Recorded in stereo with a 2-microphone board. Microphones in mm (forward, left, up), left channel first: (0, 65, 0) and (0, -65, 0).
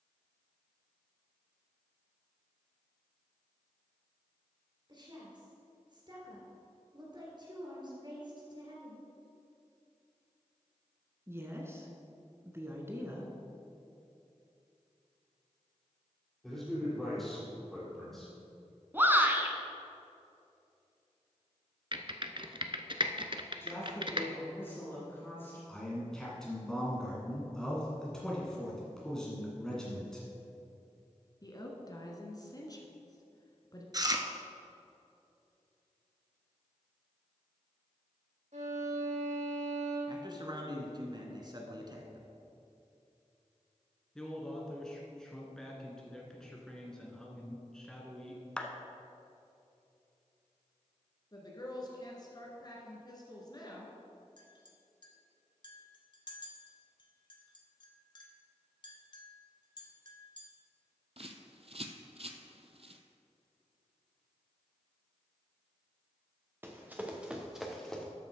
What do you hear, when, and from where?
4.9 s a woman speaking: 40° right (ahead or behind), 3 m
11.3 s a woman speaking: 20° right (ahead or behind), 1.4 m
16.4 s a man speaking: centre (ahead or behind), 3 m
18.9 s a shout: 15° right (ahead or behind), 1.0 m
21.9 s typing on a keyboard: 45° right (ahead or behind), 0.7 m
23.6 s a woman speaking: 20° left (ahead or behind), 2 m
25.7 s a man speaking: 5° left (ahead or behind), 1.7 m
31.4 s a woman speaking: 30° left (ahead or behind), 1.6 m
33.9 s chewing: 35° right (ahead or behind), 0.8 m
38.5 s a violin: 70° right (ahead or behind), 2.5 m
40.1 s a man speaking: 35° right (ahead or behind), 1.4 m
44.1 s a man speaking: 5° left (ahead or behind), 1.8 m
48.6 s a clap: 10° left (ahead or behind), 0.9 m
51.3 s a woman speaking: 35° left (ahead or behind), 2 m
54.4 s a clink: 40° left (ahead or behind), 1.3 m
61.2 s a bird: 55° right (ahead or behind), 0.7 m
66.6 s running footsteps: 20° right (ahead or behind), 1.8 m; by 68.1 s 5° left (ahead or behind), 1.7 m